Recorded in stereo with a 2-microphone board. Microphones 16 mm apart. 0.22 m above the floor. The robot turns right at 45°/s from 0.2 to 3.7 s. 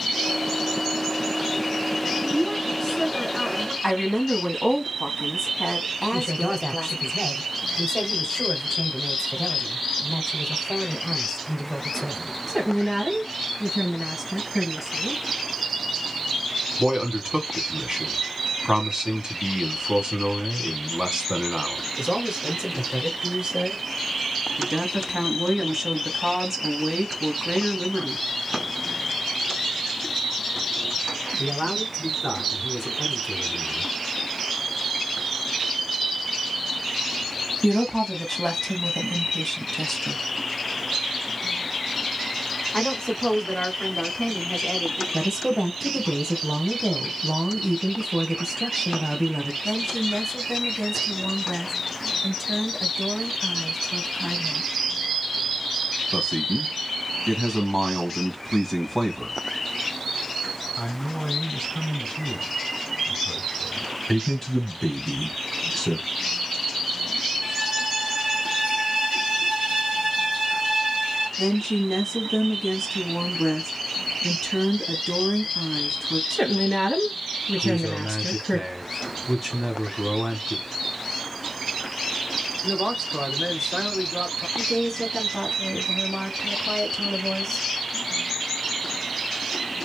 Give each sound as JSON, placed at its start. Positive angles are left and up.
{"t": 2.1, "sound": "a woman speaking", "azimuth_deg": 115, "distance_m": 2.5}
{"t": 3.8, "sound": "a woman speaking", "side_deg": 15, "distance_m": 1.4}
{"t": 6.1, "sound": "a woman speaking", "side_deg": 30, "distance_m": 1.1}
{"t": 12.5, "sound": "a woman speaking", "side_deg": -5, "distance_m": 1.2}
{"t": 16.8, "sound": "a man speaking", "side_deg": -40, "distance_m": 1.5}
{"t": 22.0, "sound": "a man speaking", "side_deg": -50, "distance_m": 1.9}
{"t": 24.6, "sound": "a woman speaking", "side_deg": -20, "distance_m": 1.1}
{"t": 31.4, "sound": "a man speaking", "side_deg": 0, "distance_m": 2.0}
{"t": 37.6, "sound": "a woman speaking", "side_deg": 25, "distance_m": 1.1}
{"t": 42.7, "sound": "a woman speaking", "side_deg": 35, "distance_m": 1.6}
{"t": 45.1, "sound": "a woman speaking", "side_deg": -15, "distance_m": 1.1}
{"t": 49.6, "sound": "a woman speaking", "side_deg": 0, "distance_m": 1.1}
{"t": 56.1, "sound": "a man speaking", "side_deg": 0, "distance_m": 1.4}
{"t": 60.8, "sound": "a man speaking", "side_deg": 35, "distance_m": 1.9}
{"t": 64.1, "sound": "a man speaking", "side_deg": 25, "distance_m": 1.3}
{"t": 67.4, "sound": "a violin", "side_deg": -25, "distance_m": 1.6}
{"t": 71.4, "sound": "a woman speaking", "side_deg": 20, "distance_m": 1.3}
{"t": 76.3, "sound": "a woman speaking", "side_deg": 10, "distance_m": 1.4}
{"t": 77.6, "sound": "a man speaking", "side_deg": 0, "distance_m": 1.1}
{"t": 82.6, "sound": "a man speaking", "side_deg": -20, "distance_m": 1.5}
{"t": 84.6, "sound": "a woman speaking", "side_deg": 25, "distance_m": 1.8}